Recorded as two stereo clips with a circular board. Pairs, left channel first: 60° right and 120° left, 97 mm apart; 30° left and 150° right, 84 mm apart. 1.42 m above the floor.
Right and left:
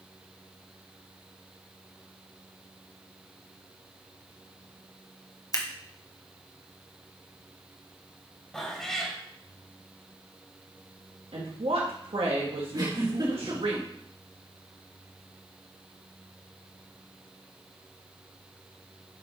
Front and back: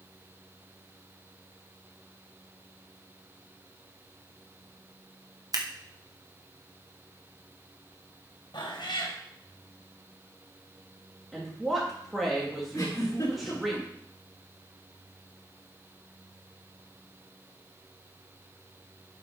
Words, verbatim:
And what, pray, was your foolish ring?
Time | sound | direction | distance
5.5 | scissors | 110° right | 1.3 m
8.5 | a cat meowing | 25° left | 2.5 m
11.3 | a woman speaking | 120° left | 1.8 m
12.7 | a giggle | 75° left | 3.5 m